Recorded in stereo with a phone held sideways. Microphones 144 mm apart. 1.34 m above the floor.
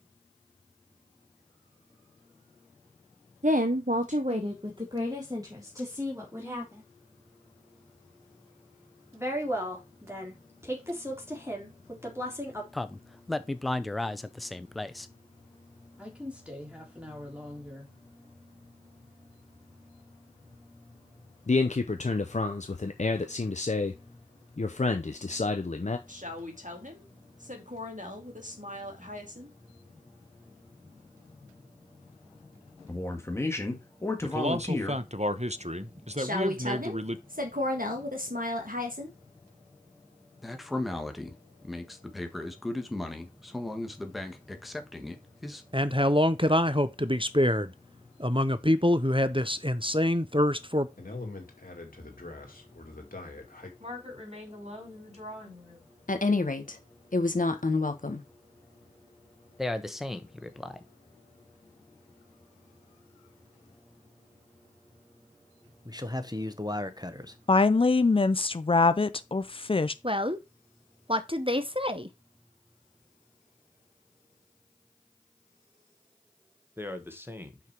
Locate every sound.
3.4 s a woman speaking: 60° right (ahead or behind), 0.6 m; by 6.8 s 20° right (ahead or behind), 3.5 m
9.1 s a woman speaking: 15° right (ahead or behind), 3.5 m
12.7 s a man speaking: centre (ahead or behind), 0.6 m
16.0 s a woman speaking: 10° right (ahead or behind), 3 m
21.5 s a man speaking: 55° left (ahead or behind), 0.7 m
26.1 s a woman speaking: 60° right (ahead or behind), 2.5 m
32.9 s a man speaking: 20° left (ahead or behind), 2 m
34.2 s a man speaking: 50° right (ahead or behind), 0.7 m
36.2 s a woman speaking: 80° right, 1.4 m
40.4 s a man speaking: centre (ahead or behind), 1.3 m
45.7 s a man speaking: 40° right (ahead or behind), 0.5 m
51.0 s a man speaking: 80° left, 2.5 m
53.8 s a woman speaking: 50° right (ahead or behind), 4.5 m
56.1 s a woman speaking: 70° left (ahead or behind), 1.3 m
59.6 s a man speaking: 5° right (ahead or behind), 0.9 m
65.8 s a man speaking: 30° right (ahead or behind), 0.9 m
67.5 s a woman speaking: 40° left (ahead or behind), 0.5 m
70.0 s a woman speaking: 40° right (ahead or behind), 0.8 m
76.8 s a man speaking: 15° right (ahead or behind), 1.2 m